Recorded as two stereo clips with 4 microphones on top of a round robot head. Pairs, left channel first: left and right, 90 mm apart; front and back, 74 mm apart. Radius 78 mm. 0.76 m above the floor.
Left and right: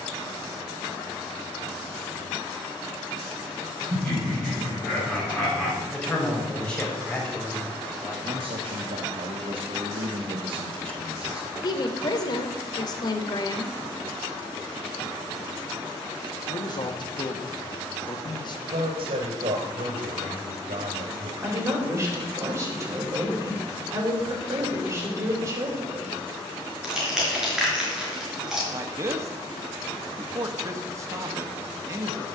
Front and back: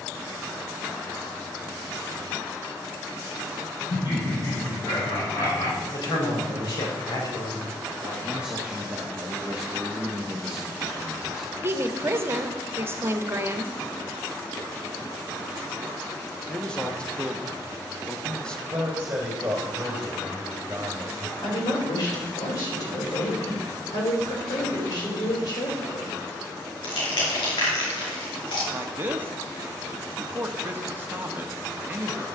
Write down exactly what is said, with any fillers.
The terminal for the chip. Evie prisoner, exclaimed Graham. It was all good. Doug said he thought I did not wish to force you to obey me. I would prefer you should do it cheerfully. Like this? The court couldn't stop it. Anger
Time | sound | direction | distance
3.9 | laughter | 10° left | 7.5 m
5.9 | a man speaking | 10° left | 5 m
8.2 | a man speaking | 105° right | 1.2 m
11.6 | a woman speaking | 130° left | 1.5 m
16.5 | a man speaking | 75° left | 1.6 m
18.7 | a man speaking | 110° right | 3 m
21.4 | a woman speaking | 30° right | 4.5 m
26.8 | crushing | 5° right | 4.5 m
28.7 | a man speaking | 130° right | 1.2 m